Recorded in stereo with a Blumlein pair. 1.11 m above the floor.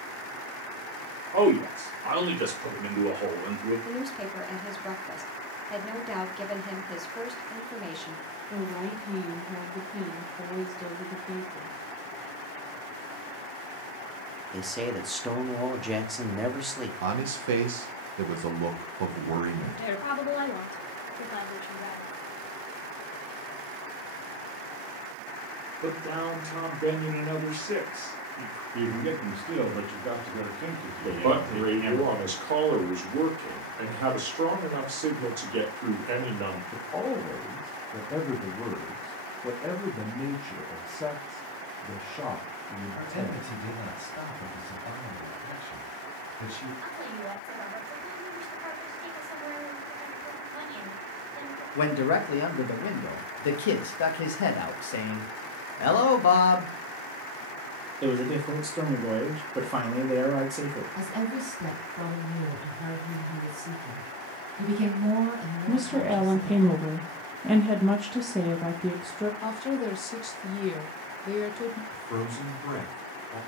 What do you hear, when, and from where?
1.3 s a man speaking: 65° right, 1.2 m
3.9 s a woman speaking: 5° left, 0.8 m
8.5 s a woman speaking: 5° left, 1.0 m
14.5 s a man speaking: 5° right, 0.8 m
17.0 s a man speaking: 55° right, 0.5 m
19.6 s a woman speaking: 60° left, 0.5 m
25.8 s a man speaking: 60° right, 1.3 m
28.7 s a man speaking: 35° right, 1.0 m
31.0 s a man speaking: 55° right, 1.2 m
36.7 s a man speaking: 15° left, 0.7 m
42.9 s a man speaking: 70° left, 1.7 m
46.8 s a woman speaking: 45° right, 1.8 m
51.8 s a man speaking: 60° left, 0.7 m
58.0 s a man speaking: 15° right, 0.8 m
61.0 s a woman speaking: 40° right, 2.0 m
65.7 s a woman speaking: straight ahead, 0.5 m
69.4 s a woman speaking: 30° left, 0.5 m
71.9 s a man speaking: 35° left, 0.8 m